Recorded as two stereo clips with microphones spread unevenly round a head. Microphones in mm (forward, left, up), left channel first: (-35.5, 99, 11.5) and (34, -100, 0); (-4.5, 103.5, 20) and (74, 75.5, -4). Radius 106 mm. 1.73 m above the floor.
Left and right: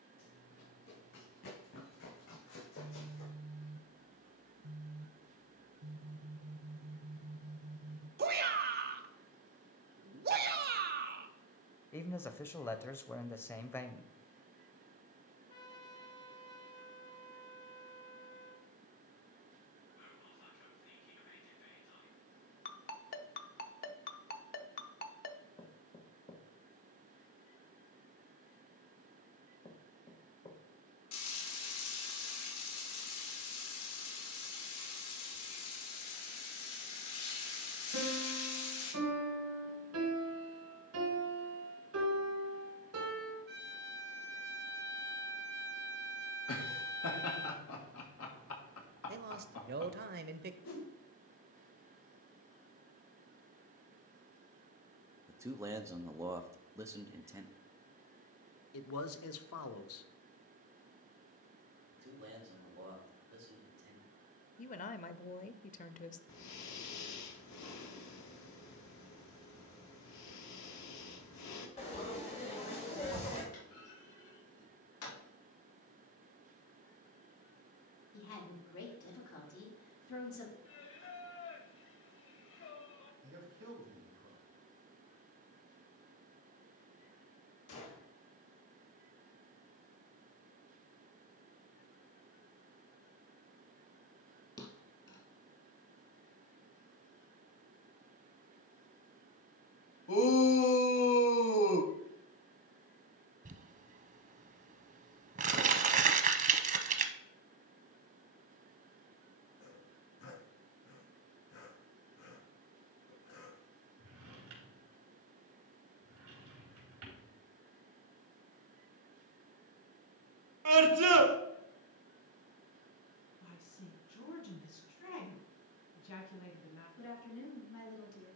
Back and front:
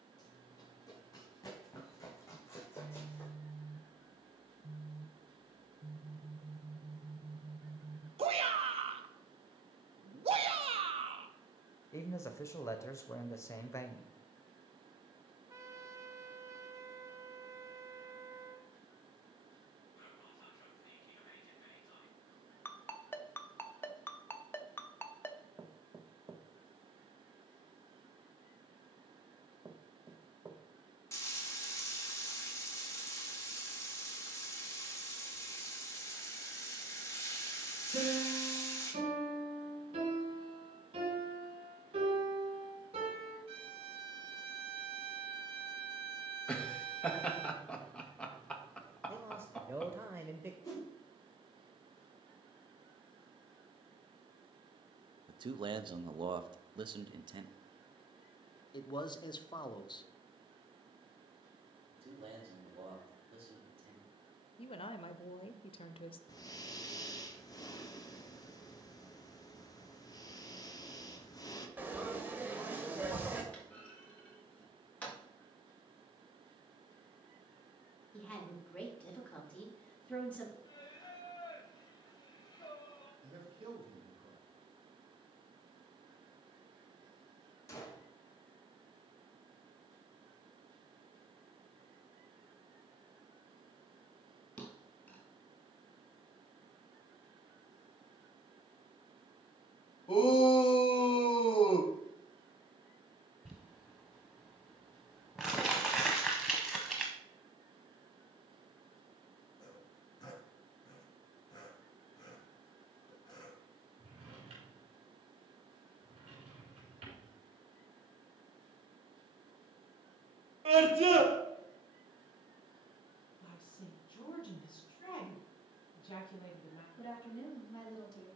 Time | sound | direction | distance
0.2 | running footsteps | 130° left | 6 m
2.6 | a phone buzzing | 75° right | 0.8 m
8.2 | a shout | 25° right | 0.9 m
11.9 | a man speaking | 175° right | 0.7 m
15.5 | a trumpet | 35° left | 1.2 m
20.0 | whispering | 110° left | 5.5 m
22.6 | a ringtone | 130° left | 0.9 m
25.6 | knocking | 50° left | 1.1 m
31.1 | frying | 115° left | 2 m
37.9 | a piano | 55° right | 3.5 m
43.5 | a violin | 30° right | 2.5 m
46.5 | laughter | 85° left | 2.5 m
49.1 | a man speaking | 100° right | 0.7 m
50.6 | a whoosh | 115° left | 5 m
55.3 | a man speaking | 5° left | 0.6 m
58.7 | a man speaking | 130° left | 0.9 m
61.9 | a man speaking | 30° right | 3.5 m
64.6 | a woman speaking | 165° left | 0.6 m
66.3 | breathing | 115° left | 1.3 m
71.8 | frying | 60° left | 2 m
73.5 | a clunk | 85° left | 4 m
78.1 | a woman speaking | 85° left | 4 m
80.7 | singing | 135° left | 1.5 m
83.2 | a man speaking | 30° right | 4 m
87.7 | a gunshot | 110° left | 3 m
94.6 | a thud | 155° left | 1.9 m
100.1 | a shout | 140° left | 1.5 m
103.5 | crumpling | 120° right | 0.7 m
109.6 | sawing | 130° left | 5.5 m
114.0 | a drawer | 45° right | 4 m
120.7 | a scream | 55° right | 1.1 m
123.4 | a woman speaking | 135° left | 2 m
127.0 | a woman speaking | 130° left | 5 m